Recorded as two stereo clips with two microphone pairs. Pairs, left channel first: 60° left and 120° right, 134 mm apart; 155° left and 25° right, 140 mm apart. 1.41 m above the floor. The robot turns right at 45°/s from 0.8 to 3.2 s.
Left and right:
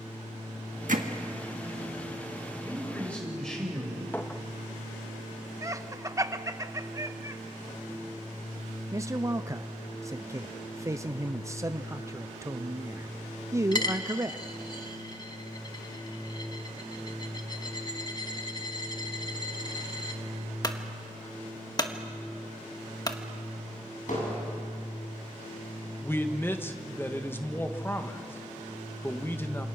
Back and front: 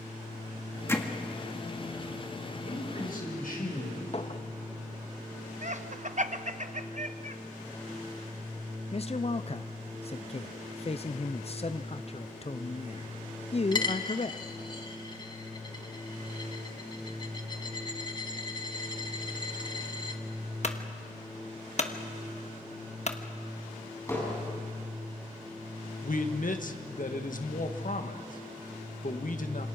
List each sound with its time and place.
0.9 s hammering: 130° right, 1.8 m; by 1.1 s 125° right, 1.8 m
2.6 s a man speaking: 125° left, 5.5 m; by 4.0 s 150° left, 5.5 m
4.1 s a clink: 135° left, 0.8 m
5.6 s laughter: 55° right, 1.0 m
8.9 s a man speaking: straight behind, 0.5 m
13.7 s a dropped coin: 110° left, 1.2 m
20.6 s a clunk: 125° left, 1.2 m
24.1 s hammering: 85° left, 7.5 m
26.0 s a man speaking: 135° left, 1.5 m